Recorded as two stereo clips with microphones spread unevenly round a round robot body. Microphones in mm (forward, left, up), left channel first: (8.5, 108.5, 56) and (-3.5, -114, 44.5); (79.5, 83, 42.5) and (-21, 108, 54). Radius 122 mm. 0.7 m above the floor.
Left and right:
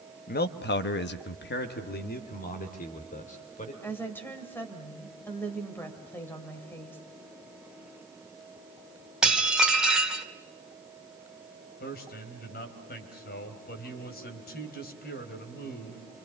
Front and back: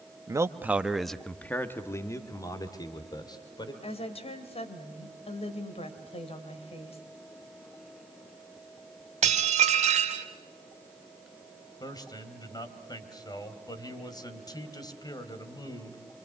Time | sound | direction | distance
0.3 | a man speaking | 115° left | 1.3 m
3.8 | a woman speaking | 5° left | 3 m
9.2 | dishes clattering | straight behind | 1.5 m
11.8 | a man speaking | 35° left | 3.5 m